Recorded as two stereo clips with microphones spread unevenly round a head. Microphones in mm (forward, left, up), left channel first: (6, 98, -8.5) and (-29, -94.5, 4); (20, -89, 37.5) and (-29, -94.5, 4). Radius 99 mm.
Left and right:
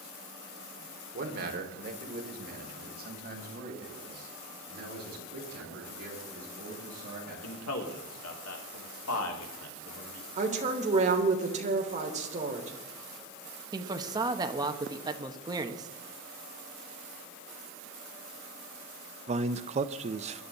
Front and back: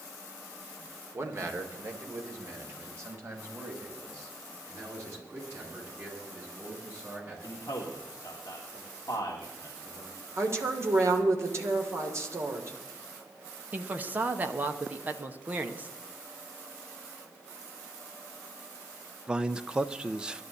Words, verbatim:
One matter connected with his management sometimes worried Nicholas, and that was his quick temper together with his woeful sarcasm. In total, about that five. I turned round with a terrified start. He foresaw that walk with the utmost clearness. Vines clutched his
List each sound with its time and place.
1.1 s a man speaking: 145° right, 2.5 m
7.4 s a man speaking: 70° left, 3 m
10.4 s a woman speaking: 155° right, 3.5 m
13.7 s a man speaking: 170° right, 1.5 m
19.3 s a man speaking: 150° right, 0.9 m